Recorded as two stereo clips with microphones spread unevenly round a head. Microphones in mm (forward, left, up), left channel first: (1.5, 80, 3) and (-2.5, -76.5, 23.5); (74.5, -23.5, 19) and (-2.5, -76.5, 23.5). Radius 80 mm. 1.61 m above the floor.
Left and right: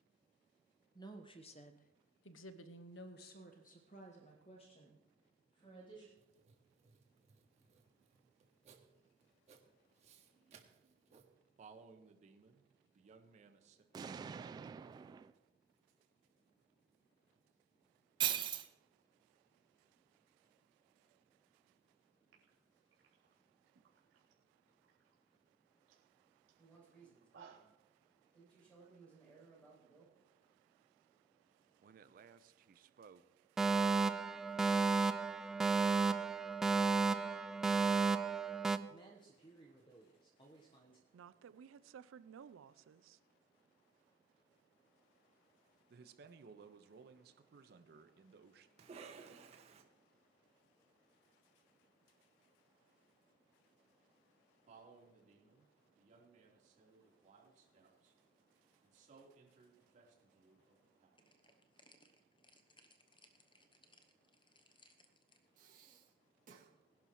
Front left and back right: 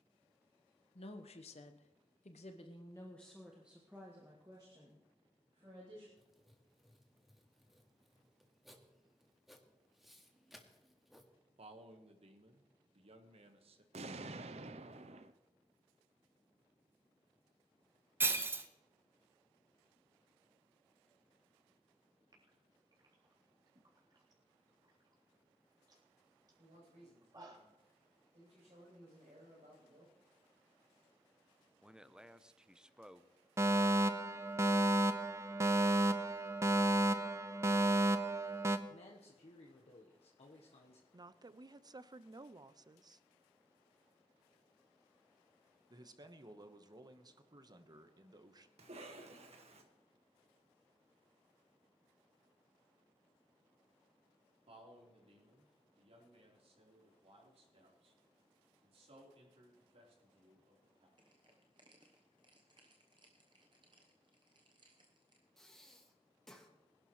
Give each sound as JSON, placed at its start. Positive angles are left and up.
{"t": 0.9, "sound": "a woman speaking", "azimuth_deg": 20, "distance_m": 1.5}
{"t": 6.2, "sound": "writing", "azimuth_deg": -60, "distance_m": 1.5}
{"t": 11.6, "sound": "a man speaking", "azimuth_deg": -135, "distance_m": 1.4}
{"t": 13.9, "sound": "an explosion", "azimuth_deg": -155, "distance_m": 0.5}
{"t": 18.2, "sound": "breaking glass", "azimuth_deg": -105, "distance_m": 0.8}
{"t": 22.3, "sound": "a gasp", "azimuth_deg": -100, "distance_m": 3.5}
{"t": 26.6, "sound": "a man speaking", "azimuth_deg": 170, "distance_m": 8.0}
{"t": 31.8, "sound": "a man speaking", "azimuth_deg": -65, "distance_m": 0.8}
{"t": 33.6, "sound": "a fire alarm", "azimuth_deg": 170, "distance_m": 0.5}
{"t": 38.9, "sound": "a man speaking", "azimuth_deg": 25, "distance_m": 1.2}
{"t": 41.1, "sound": "a woman speaking", "azimuth_deg": -95, "distance_m": 0.6}
{"t": 45.9, "sound": "a man speaking", "azimuth_deg": -105, "distance_m": 1.2}
{"t": 48.8, "sound": "a cough", "azimuth_deg": -145, "distance_m": 1.7}
{"t": 54.7, "sound": "a man speaking", "azimuth_deg": -135, "distance_m": 4.0}
{"t": 61.2, "sound": "crushing", "azimuth_deg": 150, "distance_m": 0.9}
{"t": 65.6, "sound": "breathing", "azimuth_deg": -50, "distance_m": 2.0}